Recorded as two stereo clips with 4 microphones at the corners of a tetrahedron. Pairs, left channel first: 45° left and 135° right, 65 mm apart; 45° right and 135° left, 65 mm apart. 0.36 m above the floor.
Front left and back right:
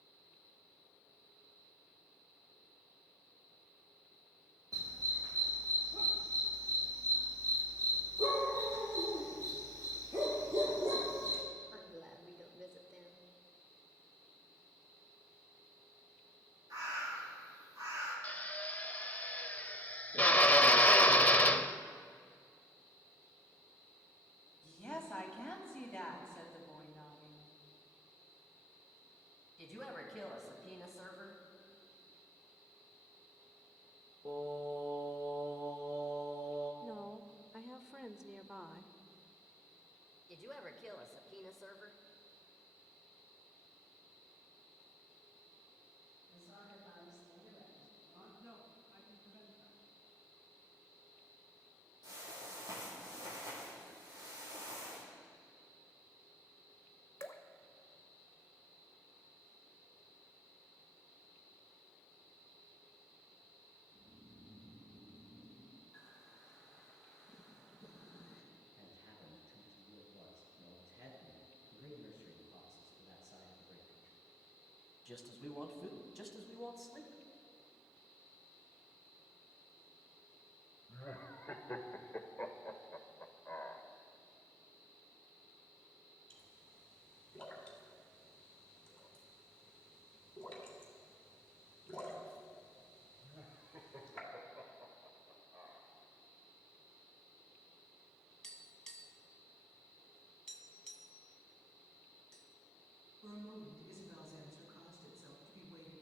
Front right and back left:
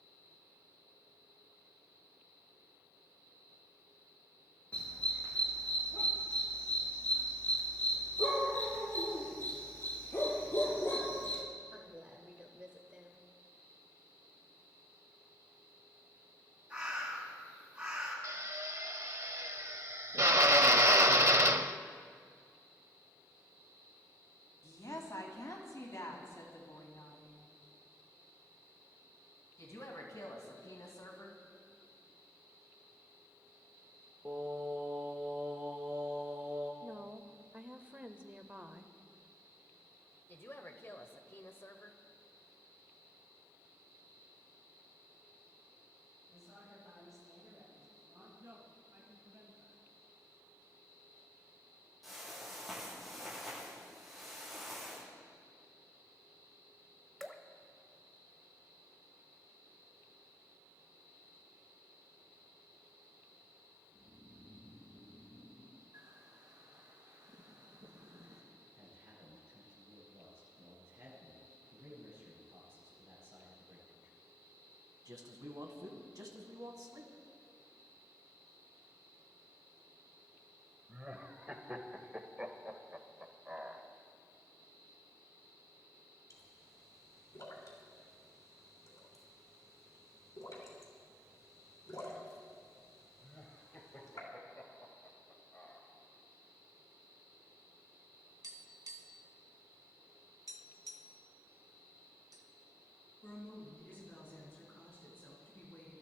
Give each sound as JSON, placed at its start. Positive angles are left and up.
{"t": 4.7, "sound": "a dog barking", "azimuth_deg": -115, "distance_m": 7.0}
{"t": 11.7, "sound": "a woman speaking", "azimuth_deg": 165, "distance_m": 1.2}
{"t": 16.7, "sound": "a bird", "azimuth_deg": -155, "distance_m": 8.0}
{"t": 18.2, "sound": "a drill", "azimuth_deg": 105, "distance_m": 0.6}
{"t": 24.6, "sound": "a woman speaking", "azimuth_deg": -30, "distance_m": 2.5}
{"t": 29.6, "sound": "a woman speaking", "azimuth_deg": -45, "distance_m": 3.0}
{"t": 34.2, "sound": "singing", "azimuth_deg": -165, "distance_m": 3.0}
{"t": 36.8, "sound": "a woman speaking", "azimuth_deg": 155, "distance_m": 0.8}
{"t": 40.3, "sound": "a woman speaking", "azimuth_deg": -40, "distance_m": 1.1}
{"t": 46.3, "sound": "a woman speaking", "azimuth_deg": -135, "distance_m": 7.5}
{"t": 48.4, "sound": "a woman speaking", "azimuth_deg": 175, "distance_m": 5.0}
{"t": 52.0, "sound": "a whoosh", "azimuth_deg": -140, "distance_m": 7.5}
{"t": 57.2, "sound": "dripping", "azimuth_deg": 35, "distance_m": 1.2}
{"t": 63.9, "sound": "snoring", "azimuth_deg": -110, "distance_m": 1.9}
{"t": 65.9, "sound": "a bird", "azimuth_deg": 135, "distance_m": 3.5}
{"t": 68.8, "sound": "a man speaking", "azimuth_deg": -175, "distance_m": 7.0}
{"t": 75.0, "sound": "a man speaking", "azimuth_deg": 135, "distance_m": 2.0}
{"t": 80.9, "sound": "laughter", "azimuth_deg": 75, "distance_m": 1.2}
{"t": 86.3, "sound": "a pop", "azimuth_deg": -30, "distance_m": 3.0}
{"t": 93.2, "sound": "laughter", "azimuth_deg": -100, "distance_m": 1.3}
{"t": 98.4, "sound": "tapping", "azimuth_deg": 120, "distance_m": 1.8}
{"t": 103.2, "sound": "a woman speaking", "azimuth_deg": -105, "distance_m": 5.0}